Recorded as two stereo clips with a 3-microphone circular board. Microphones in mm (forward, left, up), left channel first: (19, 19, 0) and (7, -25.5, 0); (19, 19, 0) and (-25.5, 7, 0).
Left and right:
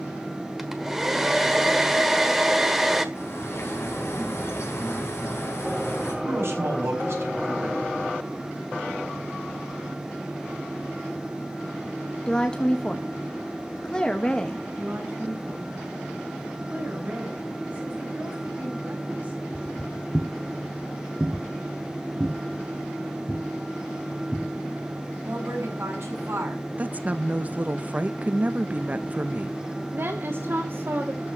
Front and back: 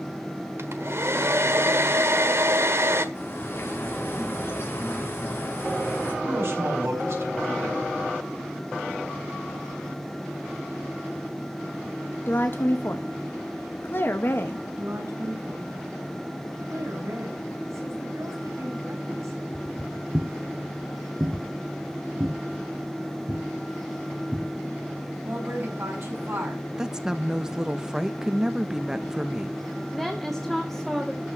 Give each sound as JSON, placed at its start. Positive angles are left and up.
{"t": 0.6, "sound": "a hair dryer", "azimuth_deg": 170, "distance_m": 1.4}
{"t": 3.1, "sound": "a bird", "azimuth_deg": 50, "distance_m": 4.5}
{"t": 6.2, "sound": "a man speaking", "azimuth_deg": -135, "distance_m": 5.0}
{"t": 12.3, "sound": "a woman speaking", "azimuth_deg": 5, "distance_m": 1.2}
{"t": 14.8, "sound": "a woman speaking", "azimuth_deg": -160, "distance_m": 6.5}
{"t": 19.5, "sound": "footsteps", "azimuth_deg": 130, "distance_m": 1.2}
{"t": 25.2, "sound": "a woman speaking", "azimuth_deg": -140, "distance_m": 6.5}
{"t": 26.8, "sound": "a woman speaking", "azimuth_deg": -100, "distance_m": 0.5}
{"t": 29.9, "sound": "a woman speaking", "azimuth_deg": -80, "distance_m": 2.0}